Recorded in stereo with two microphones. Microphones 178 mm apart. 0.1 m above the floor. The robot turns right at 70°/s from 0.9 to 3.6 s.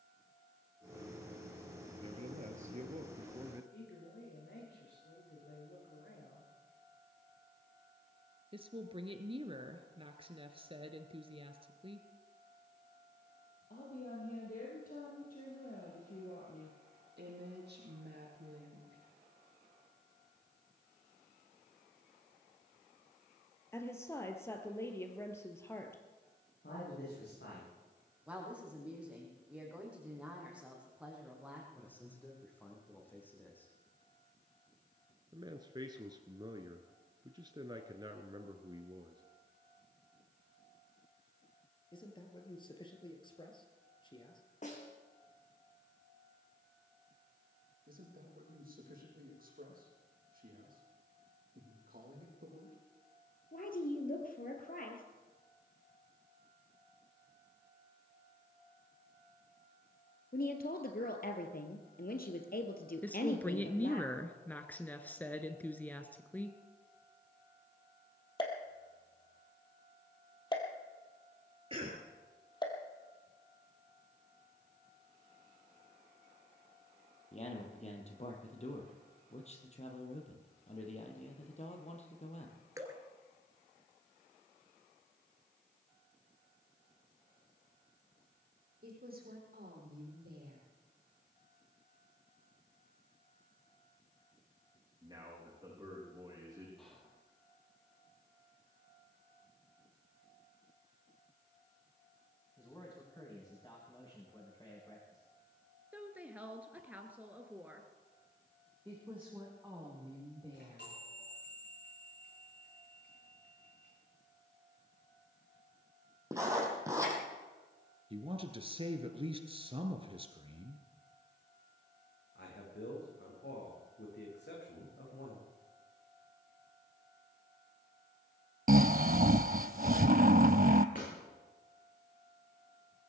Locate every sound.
2.0 s a man speaking: 130° right, 1.5 m; by 3.6 s 20° right, 1.5 m
3.7 s a man speaking: 75° left (ahead or behind), 7 m
8.5 s a woman speaking: 30° right (ahead or behind), 1.2 m
13.7 s a woman speaking: 50° left (ahead or behind), 3.5 m
17.2 s a woman speaking: 70° right (ahead or behind), 4.5 m
23.7 s a woman speaking: 15° left (ahead or behind), 2 m
26.6 s a man speaking: 75° left (ahead or behind), 9.5 m
28.3 s a woman speaking: 5° right (ahead or behind), 5.5 m
31.7 s a man speaking: 10° left (ahead or behind), 4.5 m
35.3 s a man speaking: 25° right (ahead or behind), 1.1 m
41.9 s a man speaking: 25° left (ahead or behind), 2.5 m
44.6 s a snare drum: 40° left (ahead or behind), 3.5 m
47.9 s a man speaking: 55° right (ahead or behind), 5 m
53.5 s a woman speaking: 50° left (ahead or behind), 3 m
60.3 s a woman speaking: 55° left (ahead or behind), 2.0 m
63.0 s a woman speaking: 10° left (ahead or behind), 1.1 m
68.4 s a pop: 25° left (ahead or behind), 2.5 m
71.7 s a cough: 30° right (ahead or behind), 1.8 m
77.3 s a man speaking: 40° left (ahead or behind), 3 m
82.8 s dripping: 20° right (ahead or behind), 1.9 m
88.8 s a woman speaking: 60° right (ahead or behind), 5.5 m
95.0 s a man speaking: 20° right (ahead or behind), 5.5 m
96.8 s whispering: centre (ahead or behind), 2 m
102.6 s a man speaking: 20° left (ahead or behind), 9.5 m
105.9 s a woman speaking: 10° right (ahead or behind), 1.7 m
108.8 s a woman speaking: 10° right (ahead or behind), 4.5 m
110.5 s a chime: 70° left (ahead or behind), 9 m
116.3 s writing: 15° right (ahead or behind), 3 m
118.1 s a woman speaking: 30° right (ahead or behind), 1.5 m
122.3 s a man speaking: 75° left (ahead or behind), 6 m
128.7 s snoring: 55° right (ahead or behind), 0.7 m
130.9 s a door slam: 50° left (ahead or behind), 6.5 m